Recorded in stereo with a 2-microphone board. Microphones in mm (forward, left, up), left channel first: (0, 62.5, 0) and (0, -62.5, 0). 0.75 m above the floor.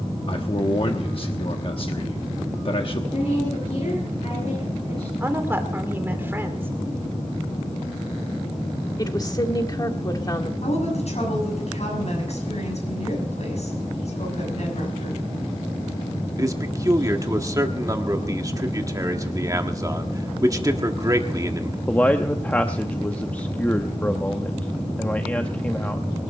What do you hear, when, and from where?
0.3 s a man speaking: 45° left (ahead or behind), 1.1 m
3.1 s a woman speaking: 50° left (ahead or behind), 9 m
5.2 s a woman speaking: 20° right (ahead or behind), 2.5 m
9.0 s a woman speaking: 30° left (ahead or behind), 1.4 m
10.6 s a woman speaking: 60° left (ahead or behind), 7 m
16.4 s a man speaking: 30° right (ahead or behind), 1.6 m
21.9 s a man speaking: 15° left (ahead or behind), 0.7 m